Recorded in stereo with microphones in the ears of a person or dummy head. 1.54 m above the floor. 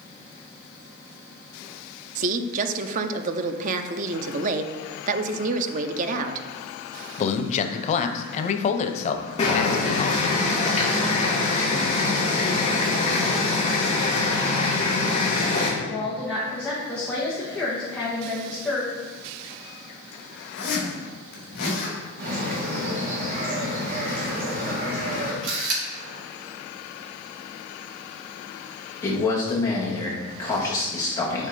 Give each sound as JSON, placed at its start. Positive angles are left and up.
{"t": 2.1, "sound": "a woman speaking", "side_deg": -40, "distance_m": 0.6}
{"t": 7.2, "sound": "a man speaking", "side_deg": 45, "distance_m": 0.7}
{"t": 9.4, "sound": "boiling", "side_deg": 25, "distance_m": 1.5}
{"t": 15.8, "sound": "a woman speaking", "side_deg": -5, "distance_m": 1.4}
{"t": 20.6, "sound": "a zipper", "side_deg": 50, "distance_m": 2.5}
{"t": 22.2, "sound": "a bird", "side_deg": -65, "distance_m": 1.5}
{"t": 25.4, "sound": "a camera shutter", "side_deg": -70, "distance_m": 2.5}
{"t": 29.0, "sound": "a man speaking", "side_deg": 15, "distance_m": 1.7}